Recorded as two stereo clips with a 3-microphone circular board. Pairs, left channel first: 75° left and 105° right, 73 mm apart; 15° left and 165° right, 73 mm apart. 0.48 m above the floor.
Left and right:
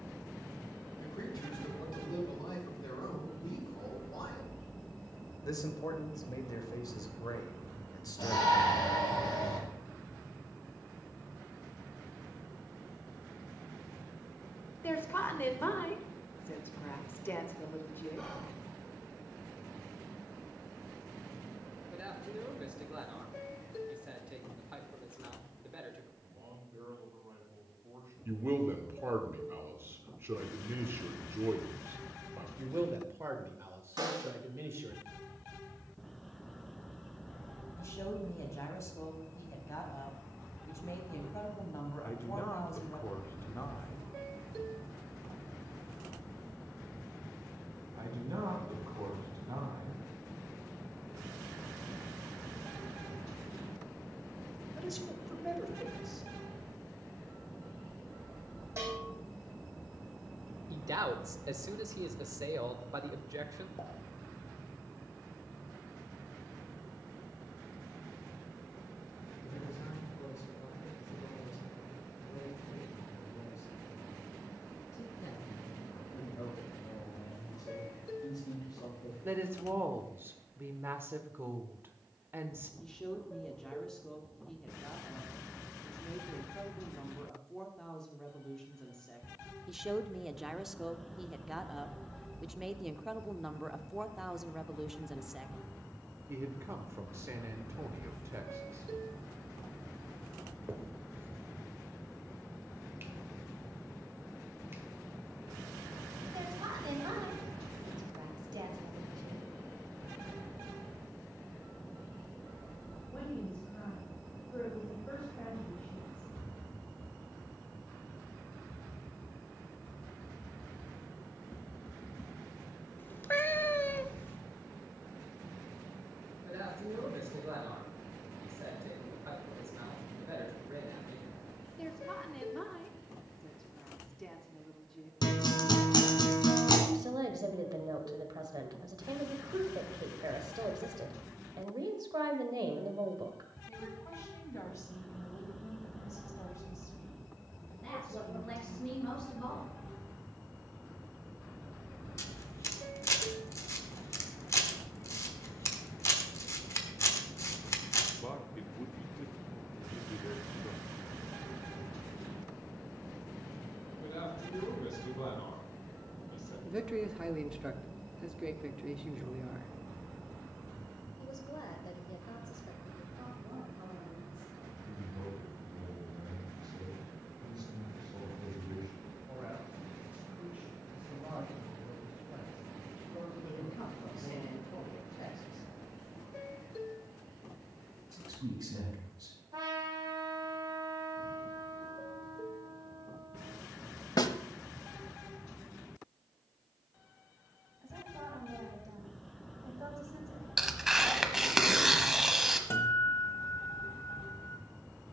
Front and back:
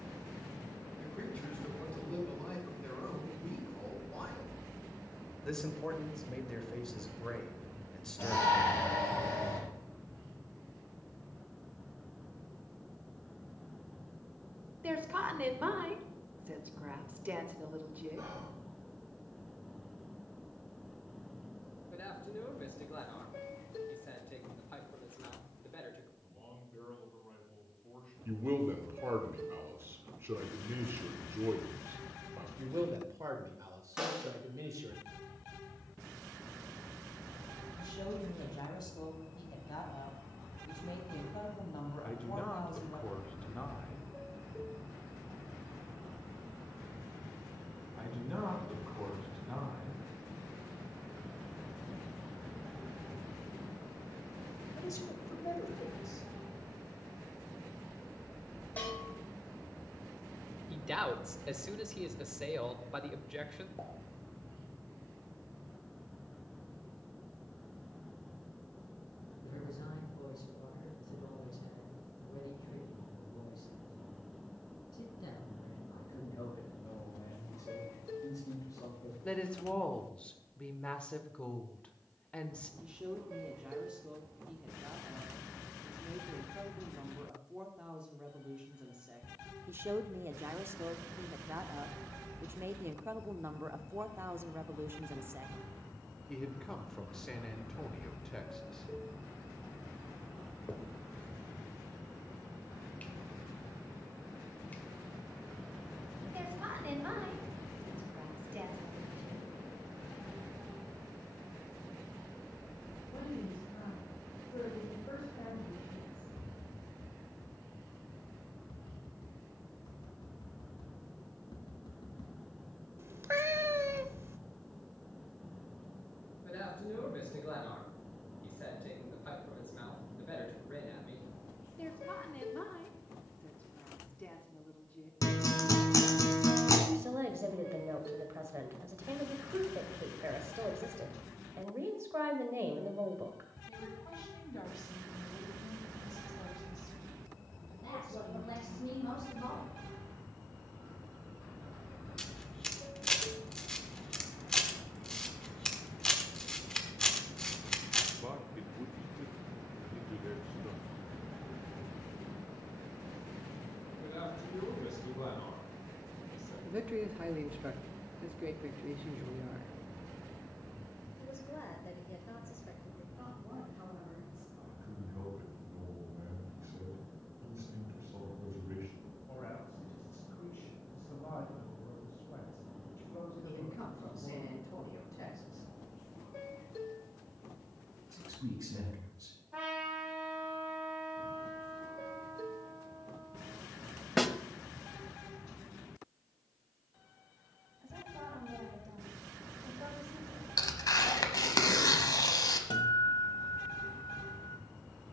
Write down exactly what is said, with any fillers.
The creatures that want to live a life of their own we call wild. This importance made their faces gray and stern. There's cotton in mine, said Scraps, dancing a little jig. Good afternoon, Mister Glenarm, he said, taking the pipe from his mouth, the better to... Long barrel of the rifle, four... You will then pardon me, Alice, should I diminish your enjoyment. You will then pardon me, Alice, should I diminish your... He showed him the gyroscope he had gotten out, which made the incredible number of four thousand... I do not, of course, deny... I do not, of course, deny... Let us hope for better things. He doubts as soon as he is assailed by the objection. There was hiding close by as the dollars had a great pig in the waterside. Sit down, man. I couldn't help it, old man, he said. Please keep yourself there. Let its walls be massive gold. And he showed me a gyroscope he had got out, which made the incredible number of four thousand revolutions in a second. He showed me a gyroscope he had got out, which made the incredible number of four thousand revolutions in a second. He had come from San Antonio, Texas. There's cotton in mine, said Scraps, dancing a little jig. Wendy was crying, for it was the first tragedy she had seen. Good afternoon, Mister Glenarm, he said, taking the pipe from his mouth, the better to grin at me. There's cotton in mine, said Scraps, dancing a little jig. Drusilla exhibited the note to the president as a tangible proof that Kate Ferris still existed, and re-inscribed the name in the roll book. They were questioning Darcy in the living room of Missus Helps's studio. That's what perplexes me most of all. But it would be difficult to hinder their destruction. Good afternoon, Mister Glenarm, he said. The victory is highly instructive, as great victories usually are. He was glad that he had not suspected the thought won, however. I couldn't help it, you old man, he said. Instinct of self-preservation. Or else it is the secretion of the saliva of the lotus plants, which grows in the... He had come from San Antonio, Texas. Six weeks afterwards. As I thought on what I had done, I felt a sense of...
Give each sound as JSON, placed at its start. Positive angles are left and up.
{"t": 1.0, "sound": "a man speaking", "azimuth_deg": 85, "distance_m": 5.5}
{"t": 5.4, "sound": "a man speaking", "azimuth_deg": 95, "distance_m": 1.7}
{"t": 8.2, "sound": "a shout", "azimuth_deg": 55, "distance_m": 5.0}
{"t": 14.8, "sound": "a woman speaking", "azimuth_deg": 130, "distance_m": 1.4}
{"t": 18.2, "sound": "whispering", "azimuth_deg": 150, "distance_m": 4.5}
{"t": 21.9, "sound": "a man speaking", "azimuth_deg": -40, "distance_m": 1.8}
{"t": 26.2, "sound": "a man speaking", "azimuth_deg": -60, "distance_m": 4.5}
{"t": 28.2, "sound": "a man speaking", "azimuth_deg": -135, "distance_m": 1.4}
{"t": 32.6, "sound": "a man speaking", "azimuth_deg": -145, "distance_m": 1.8}
{"t": 34.0, "sound": "a snare drum", "azimuth_deg": -85, "distance_m": 5.0}
{"t": 37.8, "sound": "a woman speaking", "azimuth_deg": 30, "distance_m": 3.0}
{"t": 42.0, "sound": "a man speaking", "azimuth_deg": 70, "distance_m": 1.4}
{"t": 48.0, "sound": "a man speaking", "azimuth_deg": -85, "distance_m": 3.5}
{"t": 54.8, "sound": "a woman speaking", "azimuth_deg": -15, "distance_m": 2.0}
{"t": 58.8, "sound": "a bell", "azimuth_deg": -50, "distance_m": 5.5}
{"t": 60.7, "sound": "a man speaking", "azimuth_deg": -85, "distance_m": 1.1}
{"t": 63.8, "sound": "a pop", "azimuth_deg": 75, "distance_m": 1.8}
{"t": 69.4, "sound": "a man speaking", "azimuth_deg": 30, "distance_m": 4.5}
{"t": 75.9, "sound": "a man speaking", "azimuth_deg": 50, "distance_m": 7.0}
{"t": 79.2, "sound": "a woman speaking", "azimuth_deg": -55, "distance_m": 1.4}
{"t": 82.8, "sound": "a woman speaking", "azimuth_deg": 140, "distance_m": 1.3}
{"t": 89.7, "sound": "a woman speaking", "azimuth_deg": 175, "distance_m": 0.7}
{"t": 96.3, "sound": "a man speaking", "azimuth_deg": -65, "distance_m": 1.2}
{"t": 100.7, "sound": "a finger snap", "azimuth_deg": -50, "distance_m": 1.6}
{"t": 106.3, "sound": "a woman speaking", "azimuth_deg": -105, "distance_m": 2.5}
{"t": 113.1, "sound": "a woman speaking", "azimuth_deg": 10, "distance_m": 3.0}
{"t": 116.4, "sound": "tapping", "azimuth_deg": 10, "distance_m": 2.5}
{"t": 123.0, "sound": "a cat meowing", "azimuth_deg": 140, "distance_m": 0.5}
{"t": 126.4, "sound": "a man speaking", "azimuth_deg": -50, "distance_m": 5.5}
{"t": 131.8, "sound": "a woman speaking", "azimuth_deg": 5, "distance_m": 1.0}
{"t": 135.2, "sound": "a guitar", "azimuth_deg": 60, "distance_m": 1.6}
{"t": 136.9, "sound": "a woman speaking", "azimuth_deg": -115, "distance_m": 1.9}
{"t": 143.7, "sound": "a woman speaking", "azimuth_deg": 35, "distance_m": 3.5}
{"t": 147.8, "sound": "a woman speaking", "azimuth_deg": 0, "distance_m": 8.0}
{"t": 152.2, "sound": "a camera shutter", "azimuth_deg": 90, "distance_m": 1.4}
{"t": 158.2, "sound": "a man speaking", "azimuth_deg": 135, "distance_m": 0.8}
{"t": 164.0, "sound": "a man speaking", "azimuth_deg": 50, "distance_m": 4.0}
{"t": 166.7, "sound": "a man speaking", "azimuth_deg": -160, "distance_m": 0.8}
{"t": 171.2, "sound": "a woman speaking", "azimuth_deg": 70, "distance_m": 1.5}
{"t": 173.2, "sound": "a woman speaking", "azimuth_deg": -100, "distance_m": 2.5}
{"t": 174.6, "sound": "a man speaking", "azimuth_deg": -125, "distance_m": 5.5}
{"t": 179.3, "sound": "a man speaking", "azimuth_deg": -35, "distance_m": 2.0}
{"t": 183.4, "sound": "a man speaking", "azimuth_deg": 50, "distance_m": 6.5}
{"t": 188.1, "sound": "a man speaking", "azimuth_deg": -130, "distance_m": 5.5}
{"t": 189.5, "sound": "a trumpet", "azimuth_deg": -95, "distance_m": 4.0}
{"t": 194.2, "sound": "a snare drum", "azimuth_deg": 105, "distance_m": 0.7}
{"t": 197.8, "sound": "a woman speaking", "azimuth_deg": -140, "distance_m": 4.0}
{"t": 200.6, "sound": "tearing paper", "azimuth_deg": -20, "distance_m": 1.1}
{"t": 202.7, "sound": "a guitar", "azimuth_deg": 20, "distance_m": 1.2}